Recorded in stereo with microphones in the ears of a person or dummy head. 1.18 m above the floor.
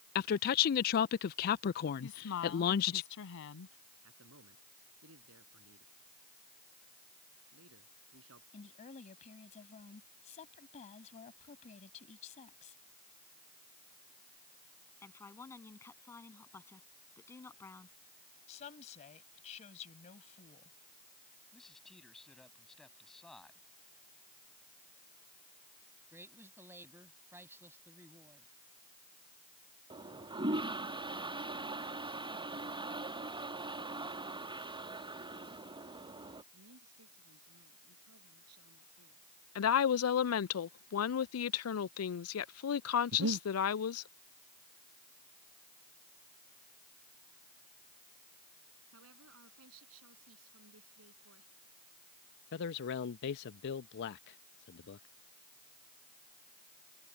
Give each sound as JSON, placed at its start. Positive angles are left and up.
{"t": 0.1, "sound": "a woman speaking", "side_deg": 50}
{"t": 2.0, "sound": "a woman speaking", "side_deg": 65}
{"t": 4.0, "sound": "a man speaking", "side_deg": -70}
{"t": 8.5, "sound": "a woman speaking", "side_deg": 40}
{"t": 15.0, "sound": "a woman speaking", "side_deg": 10}
{"t": 18.5, "sound": "a woman speaking", "side_deg": 40}
{"t": 21.5, "sound": "a man speaking", "side_deg": 0}
{"t": 26.1, "sound": "a woman speaking", "side_deg": -10}
{"t": 29.9, "sound": "a toilet flushing", "side_deg": -25}
{"t": 36.5, "sound": "a woman speaking", "side_deg": -80}
{"t": 39.5, "sound": "a woman speaking", "side_deg": 75}
{"t": 43.1, "sound": "breathing", "side_deg": -70}
{"t": 48.9, "sound": "a woman speaking", "side_deg": -75}
{"t": 52.5, "sound": "a man speaking", "side_deg": 65}